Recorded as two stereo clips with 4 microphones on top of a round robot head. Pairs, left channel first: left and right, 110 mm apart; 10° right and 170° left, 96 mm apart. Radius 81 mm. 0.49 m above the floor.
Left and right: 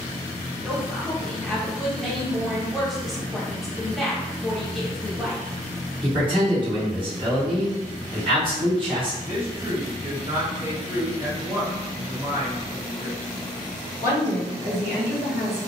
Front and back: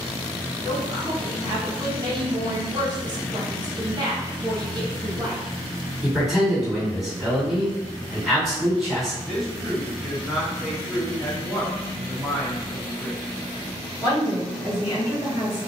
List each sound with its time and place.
0.6 s a woman speaking: straight behind, 1.2 m
6.0 s a man speaking: 100° right, 1.7 m
9.2 s a man speaking: 105° right, 1.0 m
14.0 s a woman speaking: 60° right, 1.7 m